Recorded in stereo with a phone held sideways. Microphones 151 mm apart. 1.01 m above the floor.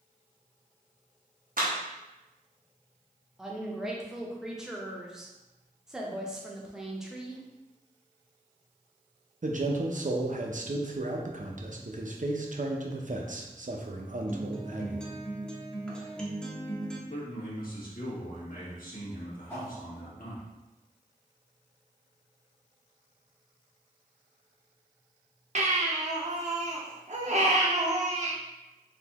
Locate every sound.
1.6 s a clap: 70° right (ahead or behind), 1.1 m
3.4 s a woman speaking: 5° right (ahead or behind), 0.8 m
9.4 s a man speaking: 60° right (ahead or behind), 0.6 m
14.3 s a guitar: 5° left (ahead or behind), 0.7 m
17.1 s a man speaking: 70° left (ahead or behind), 1.6 m
19.5 s a whoosh: 15° left (ahead or behind), 1.6 m
25.6 s a baby crying: 50° right (ahead or behind), 0.7 m